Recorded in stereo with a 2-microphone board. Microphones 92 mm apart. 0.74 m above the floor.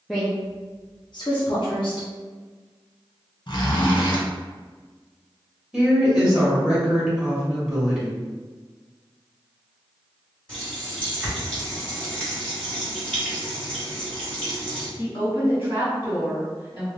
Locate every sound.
0.1 s a woman speaking: centre (ahead or behind), 0.6 m; by 2.1 s 65° left (ahead or behind), 1.2 m
3.5 s a zipper: 65° left (ahead or behind), 1.1 m
5.7 s a woman speaking: 5° right (ahead or behind), 1.3 m
10.5 s a running tap: 10° left (ahead or behind), 1.7 m
15.0 s a woman speaking: 60° left (ahead or behind), 1.9 m